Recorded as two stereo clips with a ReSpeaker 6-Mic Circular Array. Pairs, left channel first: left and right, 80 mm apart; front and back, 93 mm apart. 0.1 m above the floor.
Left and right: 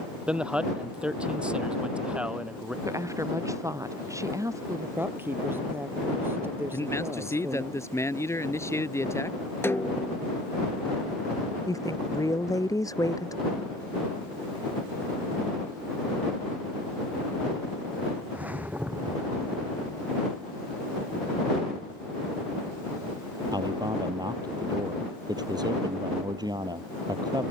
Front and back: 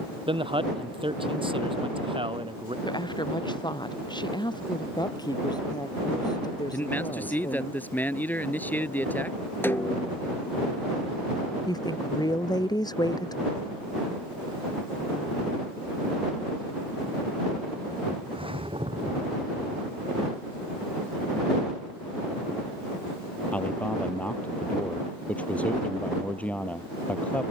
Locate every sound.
0.3 s a man speaking: 165° right
2.9 s a woman speaking: 40° right
5.0 s a woman speaking: 30° right
6.7 s a man speaking: 60° left
9.6 s a snare drum: 55° left
11.7 s a woman speaking: 45° left
18.3 s a whoosh: 160° right
23.5 s a man speaking: 75° right